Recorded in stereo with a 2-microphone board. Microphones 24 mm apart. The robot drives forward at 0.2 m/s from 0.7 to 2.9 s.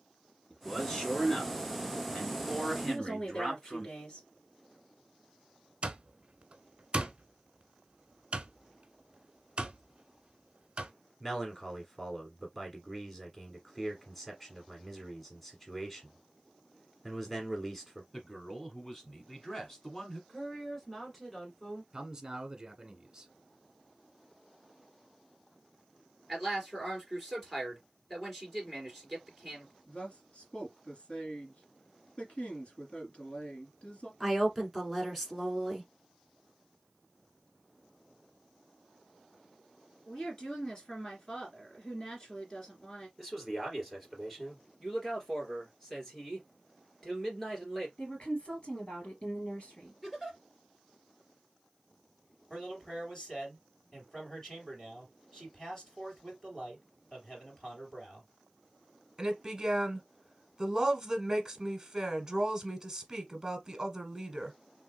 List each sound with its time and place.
0.5 s a man speaking: 25° left (ahead or behind), 1.8 m
2.9 s a woman speaking: 30° left (ahead or behind), 2 m
5.8 s an alarm clock: 45° right (ahead or behind), 0.6 m
11.2 s a man speaking: 5° left (ahead or behind), 1.1 m
18.1 s a man speaking: 20° left (ahead or behind), 1.1 m
20.3 s a woman speaking: 5° left (ahead or behind), 1.7 m
21.9 s a man speaking: 25° right (ahead or behind), 1.2 m
26.3 s a man speaking: 15° left (ahead or behind), 3 m
29.9 s a woman speaking: 50° left (ahead or behind), 1.9 m
34.2 s a woman speaking: 5° left (ahead or behind), 1.4 m
40.1 s a woman speaking: 25° left (ahead or behind), 1.9 m
43.2 s a man speaking: 5° left (ahead or behind), 2.5 m
44.8 s a man speaking: 15° left (ahead or behind), 2.5 m
48.0 s a woman speaking: 40° left (ahead or behind), 2.5 m
50.0 s a giggle: 10° left (ahead or behind), 3 m
52.5 s a man speaking: 20° left (ahead or behind), 3.5 m
59.2 s a woman speaking: 20° right (ahead or behind), 1.1 m